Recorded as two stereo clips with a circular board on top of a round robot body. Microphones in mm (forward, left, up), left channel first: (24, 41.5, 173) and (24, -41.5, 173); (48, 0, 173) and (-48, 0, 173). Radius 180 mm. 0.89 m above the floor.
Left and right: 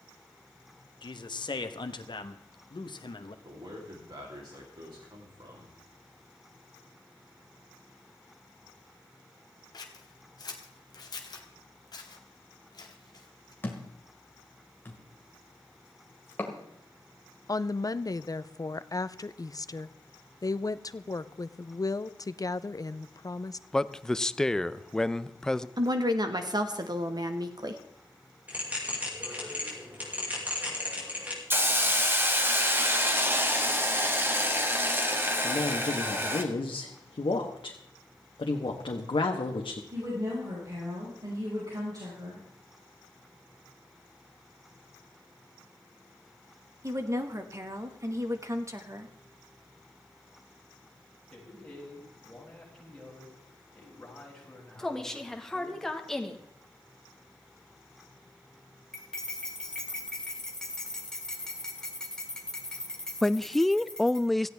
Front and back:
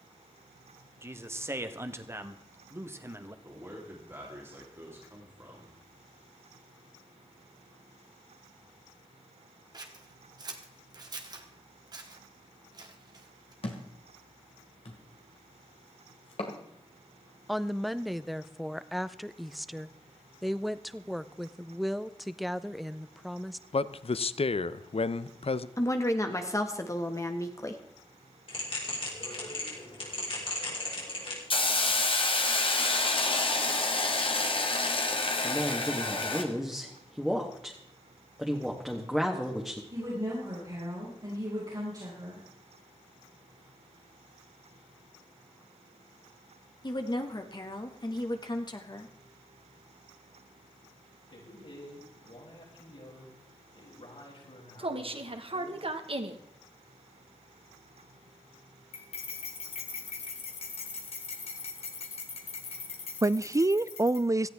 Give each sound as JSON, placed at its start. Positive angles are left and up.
{"t": 1.0, "sound": "a man speaking", "azimuth_deg": 115, "distance_m": 1.2}
{"t": 3.5, "sound": "a man speaking", "azimuth_deg": -115, "distance_m": 3.5}
{"t": 9.7, "sound": "scissors", "azimuth_deg": 130, "distance_m": 1.3}
{"t": 13.6, "sound": "a thud", "azimuth_deg": 25, "distance_m": 1.7}
{"t": 17.5, "sound": "a woman speaking", "azimuth_deg": 90, "distance_m": 0.7}
{"t": 23.7, "sound": "a man speaking", "azimuth_deg": 5, "distance_m": 0.6}
{"t": 25.8, "sound": "a woman speaking", "azimuth_deg": -60, "distance_m": 1.7}
{"t": 28.5, "sound": "a bell", "azimuth_deg": -20, "distance_m": 5.5}
{"t": 31.5, "sound": "a hiss", "azimuth_deg": -25, "distance_m": 1.8}
{"t": 35.4, "sound": "a woman speaking", "azimuth_deg": 90, "distance_m": 1.4}
{"t": 39.9, "sound": "a woman speaking", "azimuth_deg": -130, "distance_m": 5.5}
{"t": 46.8, "sound": "a woman speaking", "azimuth_deg": -40, "distance_m": 1.9}
{"t": 51.3, "sound": "a man speaking", "azimuth_deg": 10, "distance_m": 7.0}
{"t": 54.8, "sound": "a woman speaking", "azimuth_deg": 175, "distance_m": 1.7}
{"t": 58.9, "sound": "cutlery clinking", "azimuth_deg": 5, "distance_m": 1.8}
{"t": 63.2, "sound": "a woman speaking", "azimuth_deg": 175, "distance_m": 0.6}